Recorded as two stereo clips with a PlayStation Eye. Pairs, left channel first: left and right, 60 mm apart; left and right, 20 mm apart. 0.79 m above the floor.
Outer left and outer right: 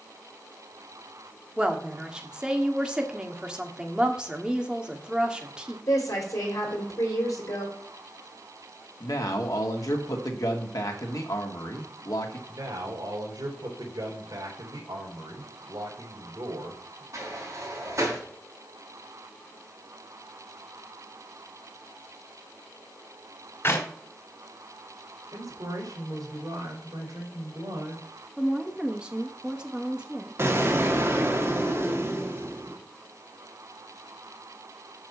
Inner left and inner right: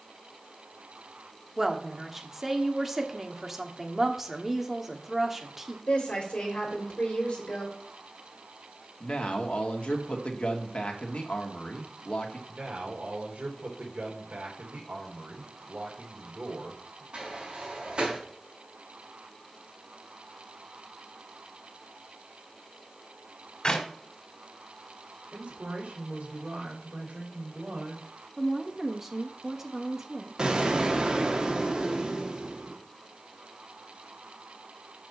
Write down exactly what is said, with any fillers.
Well, then, I should say you were sickening for something, mumps or measles or thrush or teeth. This, I say, happened three years ago. Now, Ollinger put the gun back in the armory, locking... Now, Ollinger put the gun back in the armory, locking the door... Inspiration was derived by drinking blood. For more information, or to volunteer.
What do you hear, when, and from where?
1.6 s a woman speaking: 15° right (ahead or behind), 1.4 m
5.9 s a woman speaking: 55° left (ahead or behind), 3 m
9.0 s a man speaking: 65° left (ahead or behind), 1.6 m
12.5 s a man speaking: 70° right (ahead or behind), 3 m
17.1 s a sliding door: 50° right (ahead or behind), 4 m
23.6 s a clap: 45° left (ahead or behind), 2 m
25.3 s a woman speaking: 65° right (ahead or behind), 3.5 m
28.4 s a woman speaking: 15° right (ahead or behind), 1.0 m
30.4 s an explosion: 40° right (ahead or behind), 1.5 m